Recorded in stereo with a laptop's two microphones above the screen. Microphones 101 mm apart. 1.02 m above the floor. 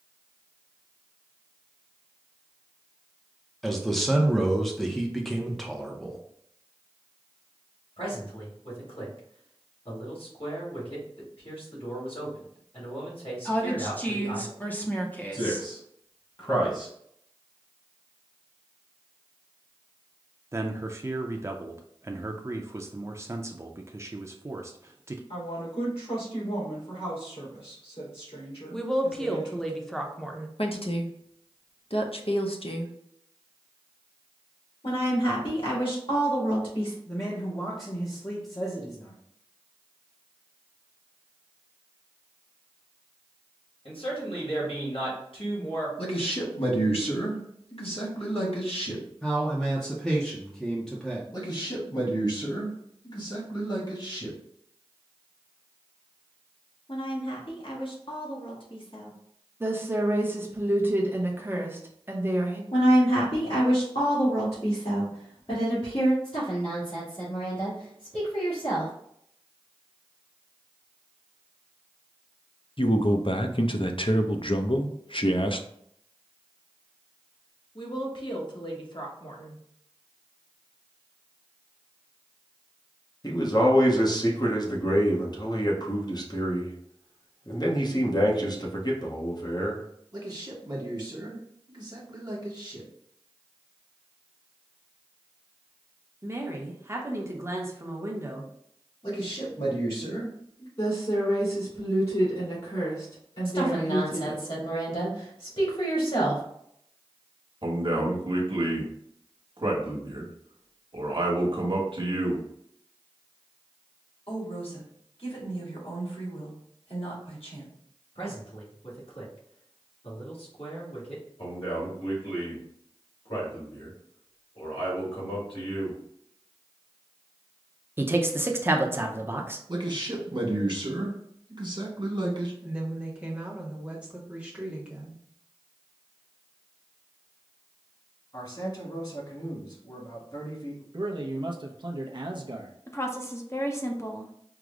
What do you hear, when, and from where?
3.6 s a man speaking: centre (ahead or behind), 0.6 m
8.0 s a man speaking: 70° left (ahead or behind), 2.0 m
13.4 s a woman speaking: 15° left (ahead or behind), 0.5 m
15.3 s a man speaking: 45° left (ahead or behind), 1.2 m
20.5 s a man speaking: 30° right (ahead or behind), 0.5 m
25.3 s a woman speaking: 65° left (ahead or behind), 2.5 m
28.7 s a woman speaking: 5° left (ahead or behind), 0.7 m
30.6 s a woman speaking: 70° left (ahead or behind), 0.6 m
34.8 s a woman speaking: 60° left (ahead or behind), 2 m
37.1 s a man speaking: 35° left (ahead or behind), 0.8 m
43.9 s a man speaking: 65° left (ahead or behind), 1.7 m
46.0 s a man speaking: 75° left (ahead or behind), 1.5 m
49.2 s a man speaking: 5° left (ahead or behind), 0.5 m
51.3 s a man speaking: 55° left (ahead or behind), 1.0 m
56.9 s a woman speaking: 60° left (ahead or behind), 1.1 m
59.6 s a woman speaking: 20° right (ahead or behind), 0.7 m
62.7 s a woman speaking: 70° left (ahead or behind), 1.7 m
66.2 s a woman speaking: 85° left, 2.0 m
72.8 s a man speaking: 60° left (ahead or behind), 0.5 m
77.8 s a woman speaking: 55° left (ahead or behind), 1.1 m
83.2 s a man speaking: 45° left (ahead or behind), 0.9 m
90.1 s a man speaking: 45° right (ahead or behind), 1.3 m
96.2 s a woman speaking: 30° right (ahead or behind), 0.7 m
99.0 s a man speaking: 60° left (ahead or behind), 2.5 m
100.8 s a woman speaking: 70° left (ahead or behind), 2 m
103.5 s a woman speaking: 60° left (ahead or behind), 2.5 m
107.6 s a man speaking: 55° right (ahead or behind), 1.1 m
114.3 s a woman speaking: 75° left (ahead or behind), 2.5 m
118.2 s a man speaking: 80° left, 2.5 m
121.4 s a man speaking: 70° left (ahead or behind), 1.9 m
128.0 s a man speaking: 20° right (ahead or behind), 0.6 m
129.7 s a man speaking: 50° right (ahead or behind), 1.4 m
132.6 s a woman speaking: 15° right (ahead or behind), 0.9 m
138.3 s a man speaking: 45° left (ahead or behind), 2 m
140.9 s a man speaking: 50° right (ahead or behind), 0.5 m
142.9 s a woman speaking: 30° left (ahead or behind), 0.7 m